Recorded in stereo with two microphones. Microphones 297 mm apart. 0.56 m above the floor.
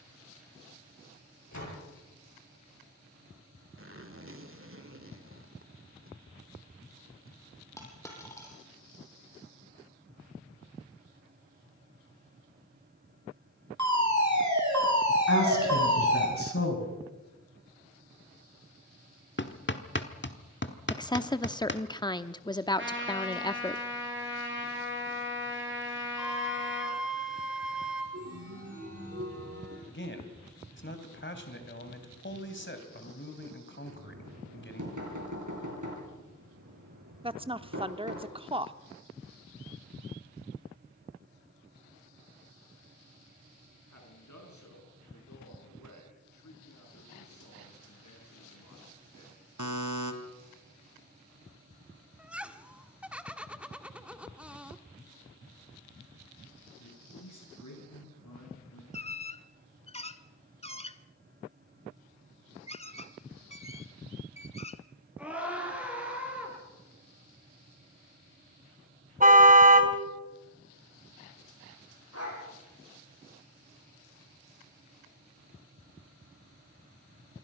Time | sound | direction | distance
1.5 | a door slam | 70° left (ahead or behind) | 8.5 m
3.8 | a zipper | 45° right (ahead or behind) | 1.7 m
7.8 | a dropped coin | 10° left (ahead or behind) | 4.5 m
13.8 | a fire alarm | 70° right (ahead or behind) | 7 m
15.3 | a woman speaking | 50° left (ahead or behind) | 4 m
19.4 | hammering | 40° left (ahead or behind) | 1.3 m
20.9 | a woman speaking | 15° left (ahead or behind) | 0.7 m
22.8 | a trumpet | 40° right (ahead or behind) | 4 m
26.2 | a flute | centre (ahead or behind) | 4 m
28.1 | a chime | 50° right (ahead or behind) | 9.5 m
29.9 | a man speaking | 40° left (ahead or behind) | 2.5 m
33.8 | knocking | 85° right | 7 m
37.2 | a woman speaking | 20° right (ahead or behind) | 0.8 m
43.9 | a man speaking | 75° left (ahead or behind) | 6 m
49.6 | a buzzer | 75° right (ahead or behind) | 2.0 m
52.2 | laughter | 5° right (ahead or behind) | 1.3 m
56.8 | a man speaking | 85° left | 9.5 m
58.9 | a squeak | 20° left (ahead or behind) | 0.9 m
65.2 | a scream | 5° right (ahead or behind) | 8.5 m
69.2 | a car horn | 25° right (ahead or behind) | 2 m
72.1 | a dog barking | 50° left (ahead or behind) | 7 m